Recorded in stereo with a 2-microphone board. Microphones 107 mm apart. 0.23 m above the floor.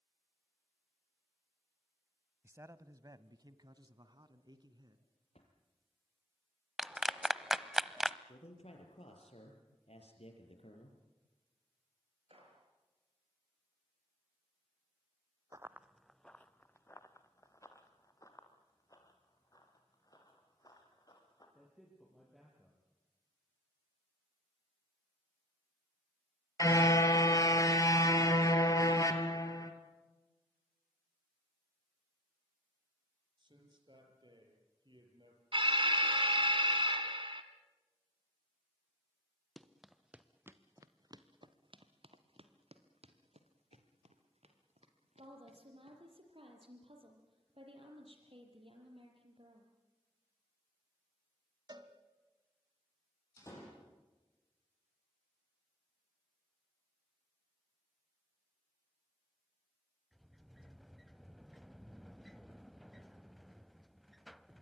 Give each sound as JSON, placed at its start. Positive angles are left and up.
{"t": 2.4, "sound": "a man speaking", "side_deg": -25, "distance_m": 1.0}
{"t": 5.3, "sound": "a drawer", "side_deg": 80, "distance_m": 4.0}
{"t": 6.8, "sound": "a clap", "side_deg": -5, "distance_m": 0.8}
{"t": 8.3, "sound": "a man speaking", "side_deg": 75, "distance_m": 5.5}
{"t": 12.3, "sound": "a gunshot", "side_deg": -65, "distance_m": 5.5}
{"t": 15.5, "sound": "running footsteps", "side_deg": -35, "distance_m": 0.7}
{"t": 21.5, "sound": "a man speaking", "side_deg": -5, "distance_m": 6.0}
{"t": 26.6, "sound": "a car horn", "side_deg": 35, "distance_m": 2.5}
{"t": 33.4, "sound": "a man speaking", "side_deg": -45, "distance_m": 6.5}
{"t": 35.5, "sound": "an alarm", "side_deg": -55, "distance_m": 1.8}
{"t": 39.6, "sound": "running footsteps", "side_deg": 5, "distance_m": 2.0}
{"t": 45.2, "sound": "a woman speaking", "side_deg": -60, "distance_m": 6.0}
{"t": 51.7, "sound": "a cowbell", "side_deg": -40, "distance_m": 1.7}
{"t": 53.4, "sound": "a door slam", "side_deg": 30, "distance_m": 7.0}
{"t": 60.1, "sound": "a sliding door", "side_deg": 0, "distance_m": 0.7}